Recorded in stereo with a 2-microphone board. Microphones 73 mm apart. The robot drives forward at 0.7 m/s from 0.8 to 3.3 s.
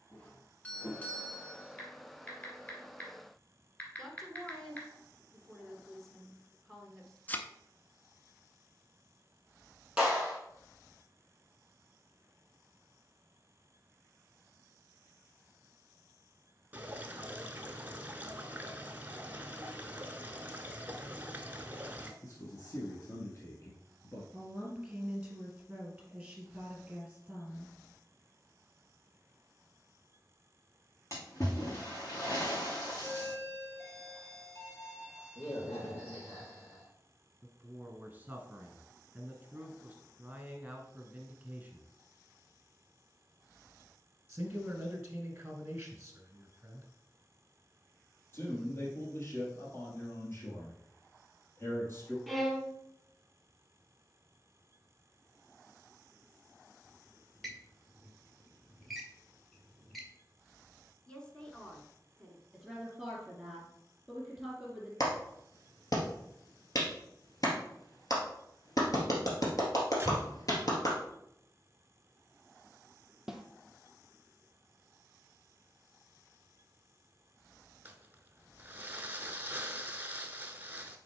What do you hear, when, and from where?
0.1 s a doorbell: 20° left (ahead or behind), 1.7 m; by 1.7 s 15° left (ahead or behind), 1.8 m
1.8 s typing on a keyboard: 15° left (ahead or behind), 2.5 m; by 5.0 s 20° left (ahead or behind), 1.9 m
4.0 s a woman speaking: 5° left (ahead or behind), 1.2 m
7.3 s a thud: 25° left (ahead or behind), 0.6 m
10.0 s a clap: 10° right (ahead or behind), 4 m
16.7 s dripping: 25° right (ahead or behind), 0.7 m
22.2 s a man speaking: 45° left (ahead or behind), 1.4 m
24.3 s a woman speaking: 15° right (ahead or behind), 3 m
31.1 s a splash: 45° left (ahead or behind), 2.5 m
33.0 s a doorbell: 35° left (ahead or behind), 3.5 m
37.4 s a man speaking: 25° right (ahead or behind), 1.2 m
44.3 s a man speaking: 15° right (ahead or behind), 1.1 m
48.3 s a man speaking: 30° left (ahead or behind), 3 m
52.3 s a violin: centre (ahead or behind), 1.0 m
56.9 s a squeak: centre (ahead or behind), 1.8 m
61.1 s a woman speaking: 15° left (ahead or behind), 1.3 m
62.5 s a woman speaking: centre (ahead or behind), 3 m
65.0 s a clap: 55° left (ahead or behind), 2 m
70.0 s a gunshot: 30° right (ahead or behind), 0.7 m
73.3 s a snare drum: 5° right (ahead or behind), 0.8 m
77.8 s crumpling: 25° right (ahead or behind), 0.7 m